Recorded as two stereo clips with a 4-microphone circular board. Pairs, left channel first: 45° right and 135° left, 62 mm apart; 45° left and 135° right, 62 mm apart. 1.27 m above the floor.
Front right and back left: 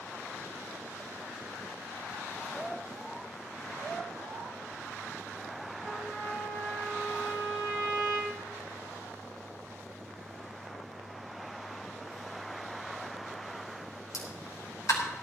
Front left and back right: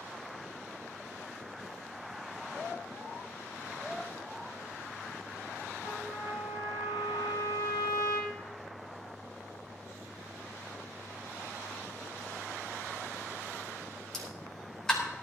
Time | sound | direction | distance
5.8 | a trumpet | 90° right | 7.5 m
14.1 | a pop | 35° right | 3.5 m